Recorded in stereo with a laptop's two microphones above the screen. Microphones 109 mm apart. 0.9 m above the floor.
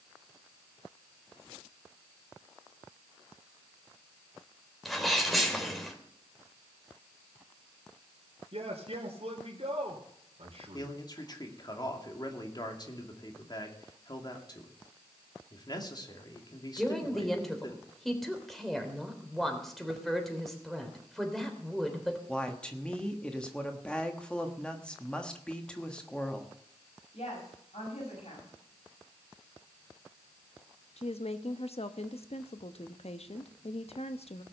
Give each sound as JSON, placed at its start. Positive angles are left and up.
{"t": 4.8, "sound": "a sneeze", "side_deg": 0, "distance_m": 3.0}
{"t": 8.5, "sound": "a man speaking", "side_deg": -65, "distance_m": 3.0}
{"t": 10.7, "sound": "a man speaking", "side_deg": 40, "distance_m": 2.5}
{"t": 16.8, "sound": "a woman speaking", "side_deg": 0, "distance_m": 3.5}
{"t": 22.3, "sound": "a woman speaking", "side_deg": 10, "distance_m": 1.2}
{"t": 27.1, "sound": "a woman speaking", "side_deg": 85, "distance_m": 6.0}
{"t": 31.0, "sound": "a woman speaking", "side_deg": 70, "distance_m": 0.8}